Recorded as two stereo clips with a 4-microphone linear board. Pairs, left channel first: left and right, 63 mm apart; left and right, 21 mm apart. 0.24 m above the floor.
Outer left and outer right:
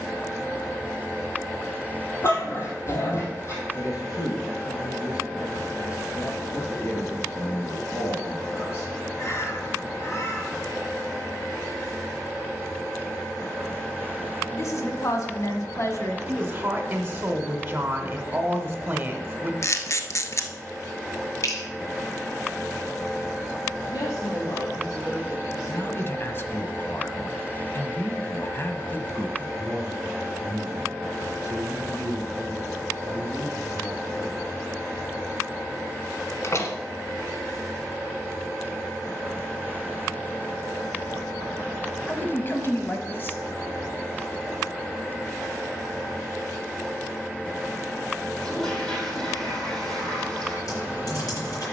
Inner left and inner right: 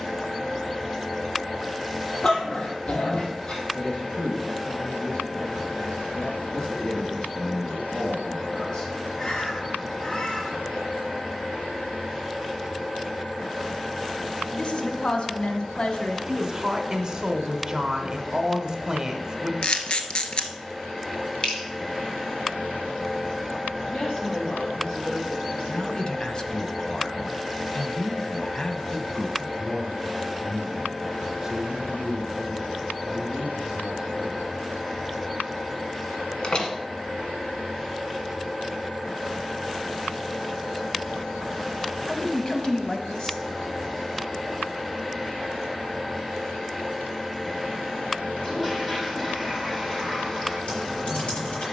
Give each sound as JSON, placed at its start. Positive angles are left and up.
{"t": 2.2, "sound": "a dog barking", "side_deg": 50, "distance_m": 3.0}
{"t": 3.7, "sound": "a man speaking", "side_deg": 60, "distance_m": 3.5}
{"t": 6.5, "sound": "a man speaking", "side_deg": 40, "distance_m": 2.5}
{"t": 9.2, "sound": "a bird", "side_deg": 45, "distance_m": 1.8}
{"t": 14.5, "sound": "a woman speaking", "side_deg": 55, "distance_m": 1.6}
{"t": 16.3, "sound": "a woman speaking", "side_deg": -20, "distance_m": 1.2}
{"t": 19.6, "sound": "a camera shutter", "side_deg": 50, "distance_m": 0.8}
{"t": 21.4, "sound": "dripping", "side_deg": 55, "distance_m": 2.5}
{"t": 23.9, "sound": "a woman speaking", "side_deg": 65, "distance_m": 5.0}
{"t": 25.7, "sound": "a man speaking", "side_deg": 35, "distance_m": 1.1}
{"t": 29.6, "sound": "a man speaking", "side_deg": -15, "distance_m": 2.0}
{"t": 36.4, "sound": "a door slam", "side_deg": 45, "distance_m": 1.5}
{"t": 42.1, "sound": "a man speaking", "side_deg": 35, "distance_m": 1.5}
{"t": 48.4, "sound": "a toilet flushing", "side_deg": 15, "distance_m": 4.0}
{"t": 50.7, "sound": "typing on a keyboard", "side_deg": 65, "distance_m": 6.0}